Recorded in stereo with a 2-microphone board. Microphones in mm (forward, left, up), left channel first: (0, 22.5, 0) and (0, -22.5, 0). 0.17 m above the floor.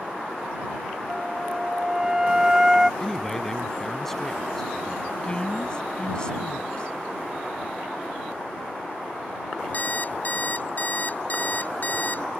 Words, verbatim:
Anyway, they were fairly straight. Games and sports.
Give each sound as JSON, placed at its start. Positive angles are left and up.
{"t": 1.1, "sound": "a flute", "side_deg": -10}
{"t": 3.0, "sound": "a man speaking", "side_deg": 10}
{"t": 5.2, "sound": "a woman speaking", "side_deg": 20}
{"t": 9.7, "sound": "an alarm clock", "side_deg": 40}